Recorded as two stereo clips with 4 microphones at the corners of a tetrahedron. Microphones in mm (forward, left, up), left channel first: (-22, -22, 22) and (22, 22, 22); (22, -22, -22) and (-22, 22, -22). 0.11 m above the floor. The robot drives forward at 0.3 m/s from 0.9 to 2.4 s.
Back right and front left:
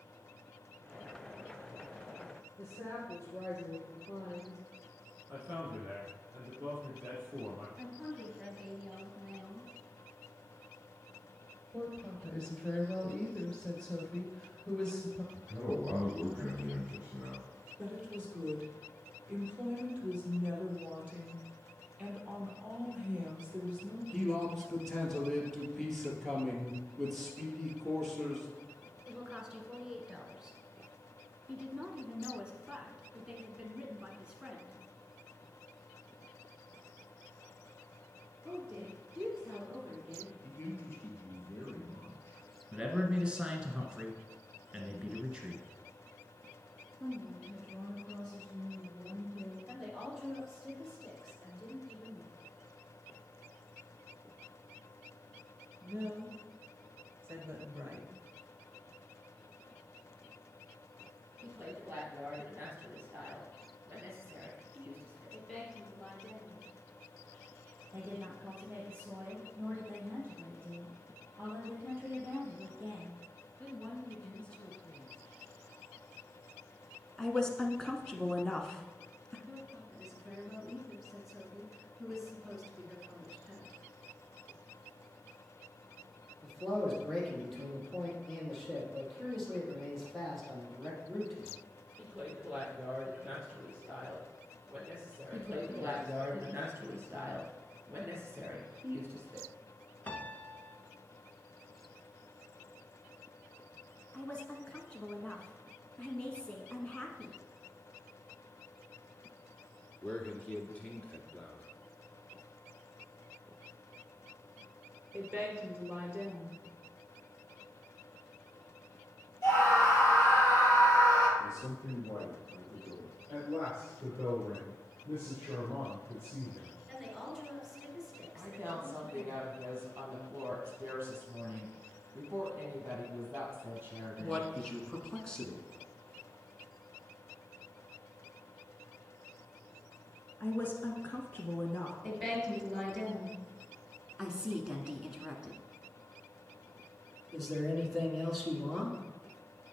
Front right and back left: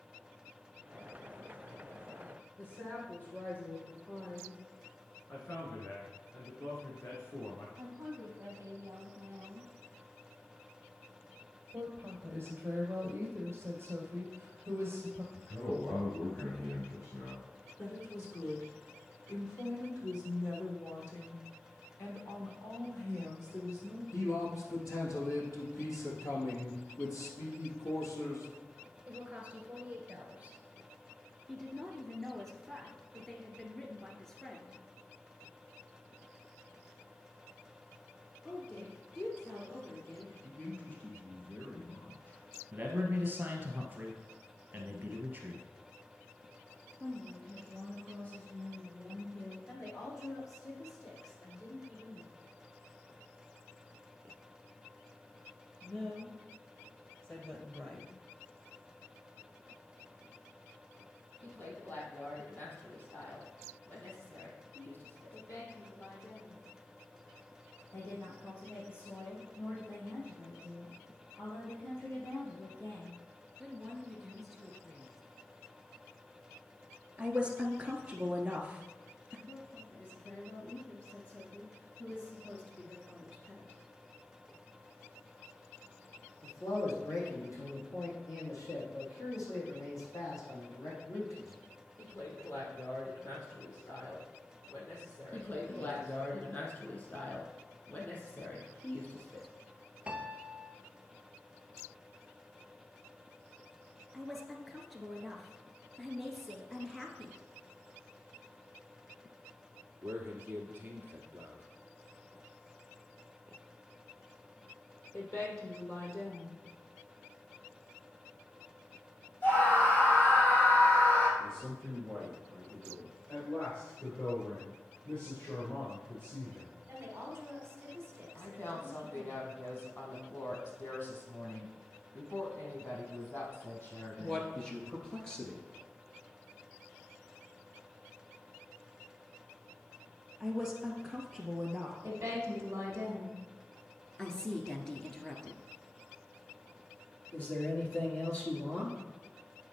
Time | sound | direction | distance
2.6 | a woman speaking | 95° right | 3 m
5.3 | a man speaking | 5° right | 3.5 m
7.8 | a woman speaking | 140° left | 1.9 m
11.7 | a woman speaking | 150° left | 2.0 m
15.3 | a man speaking | 15° right | 3.5 m
17.8 | a woman speaking | 25° right | 3 m
24.1 | a man speaking | 50° right | 2.5 m
29.1 | a woman speaking | 110° left | 1.4 m
31.5 | a woman speaking | 15° left | 1.1 m
38.5 | a woman speaking | 15° right | 1.7 m
40.4 | a man speaking | 100° right | 2.5 m
42.7 | a man speaking | 110° left | 1.4 m
47.0 | a woman speaking | 70° right | 1.8 m
49.7 | a woman speaking | 35° right | 3.5 m
55.8 | a woman speaking | 10° left | 1.5 m
61.4 | a woman speaking | 5° right | 3 m
65.3 | a woman speaking | 45° right | 3 m
67.9 | a woman speaking | 5° right | 4 m
73.6 | a woman speaking | 135° right | 1.4 m
77.2 | a woman speaking | 165° left | 1.1 m
79.5 | a woman speaking | 35° right | 1.8 m
86.4 | a man speaking | 45° right | 3.5 m
92.0 | a woman speaking | 25° right | 3 m
95.3 | a woman speaking | 5° left | 2 m
100.1 | a piano | 170° right | 0.6 m
104.1 | a woman speaking | 130° right | 1.1 m
110.0 | a man speaking | 170° left | 1.5 m
115.1 | a woman speaking | 15° right | 2 m
119.4 | a scream | 100° right | 3 m
121.4 | a man speaking | 125° right | 2.5 m
123.3 | a man speaking | 20° right | 3 m
126.9 | a woman speaking | 135° left | 2.0 m
128.3 | a woman speaking | 5° right | 2.5 m
134.2 | a man speaking | 90° right | 1.4 m
140.4 | a woman speaking | 145° right | 1.4 m
142.0 | a woman speaking | 140° left | 2.0 m
144.2 | a woman speaking | straight ahead | 1.1 m
147.3 | a man speaking | 45° right | 1.8 m